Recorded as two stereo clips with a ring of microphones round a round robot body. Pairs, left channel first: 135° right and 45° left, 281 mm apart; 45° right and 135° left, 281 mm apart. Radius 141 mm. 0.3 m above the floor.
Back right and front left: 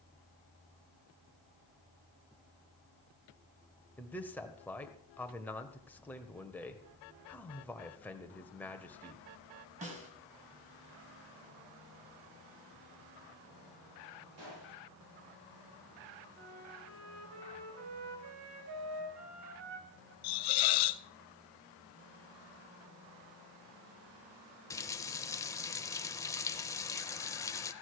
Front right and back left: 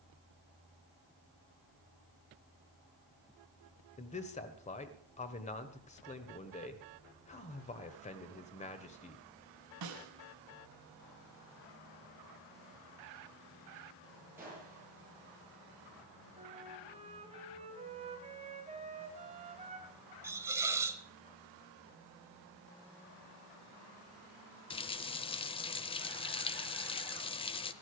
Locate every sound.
4.0 s a man speaking: 60° right, 1.1 m
9.8 s a snare drum: 110° left, 2.5 m
14.4 s a gunshot: 50° left, 8.5 m
16.4 s a flute: 70° left, 2.5 m
20.2 s a hiss: 145° right, 0.7 m
24.7 s a running tap: 75° right, 0.5 m